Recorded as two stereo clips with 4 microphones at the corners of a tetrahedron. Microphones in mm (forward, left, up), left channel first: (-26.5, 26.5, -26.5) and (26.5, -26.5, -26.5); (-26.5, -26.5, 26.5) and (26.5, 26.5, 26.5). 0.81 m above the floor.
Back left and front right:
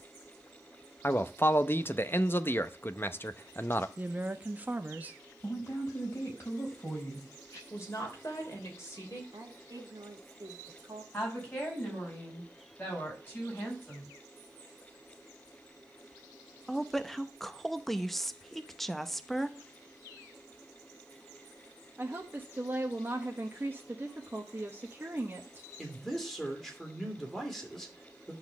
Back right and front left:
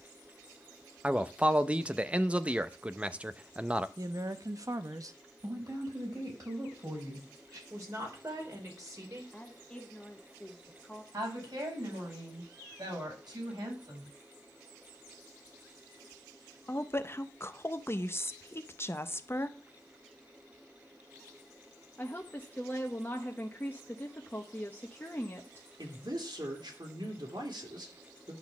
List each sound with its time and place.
1.0 s a man speaking: 110° left, 0.5 m
4.0 s a woman speaking: 20° left, 0.9 m
5.4 s a woman speaking: 80° left, 4.5 m
7.7 s a woman speaking: 85° left, 3.5 m
9.3 s a woman speaking: 60° right, 1.5 m
11.1 s a woman speaking: 70° left, 5.5 m
16.7 s a woman speaking: 140° right, 0.6 m
22.0 s a woman speaking: 85° right, 1.0 m
25.8 s a man speaking: 50° left, 2.5 m